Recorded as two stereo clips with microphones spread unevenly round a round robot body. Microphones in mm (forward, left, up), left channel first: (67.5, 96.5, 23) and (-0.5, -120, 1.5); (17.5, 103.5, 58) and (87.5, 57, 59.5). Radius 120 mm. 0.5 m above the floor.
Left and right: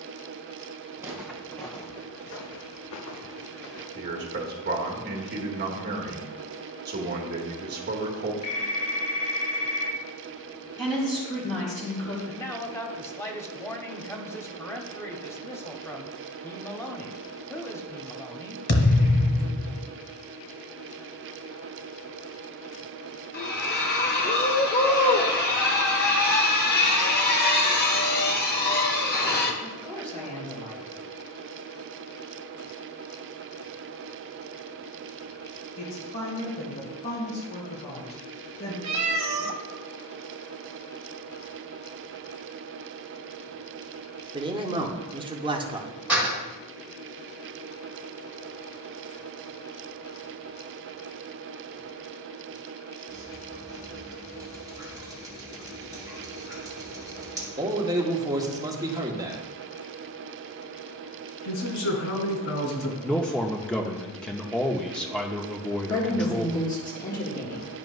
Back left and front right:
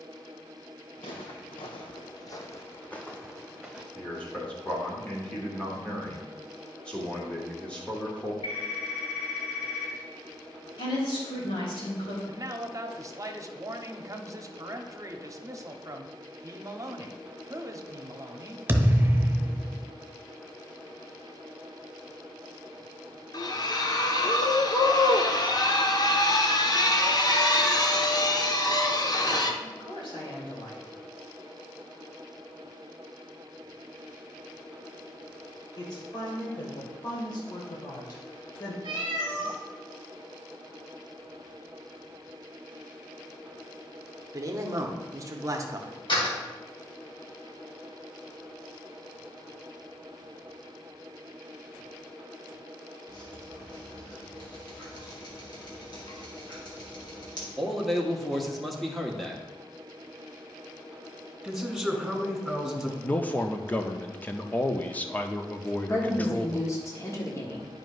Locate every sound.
1.0 s footsteps: 170° left, 1.8 m; by 3.9 s 55° left, 2.5 m
4.0 s a man speaking: 140° right, 1.2 m
8.4 s a phone ringing: 170° left, 4 m
10.8 s a woman speaking: 150° left, 3 m
12.3 s a man speaking: 10° right, 1.0 m
18.7 s a thud: 35° left, 1.3 m
23.3 s a splash: 120° left, 1.1 m
29.6 s a man speaking: 145° left, 3 m
35.8 s a woman speaking: 125° left, 2 m
38.8 s a cat meowing: 100° right, 0.7 m
44.3 s a man speaking: 55° right, 0.8 m
46.1 s a door slam: 170° left, 2.5 m
53.1 s dripping: straight behind, 2.0 m
57.6 s a man speaking: 125° right, 0.9 m
61.4 s a man speaking: 55° left, 3 m
63.0 s a man speaking: 165° left, 0.6 m
65.9 s a woman speaking: 115° left, 1.6 m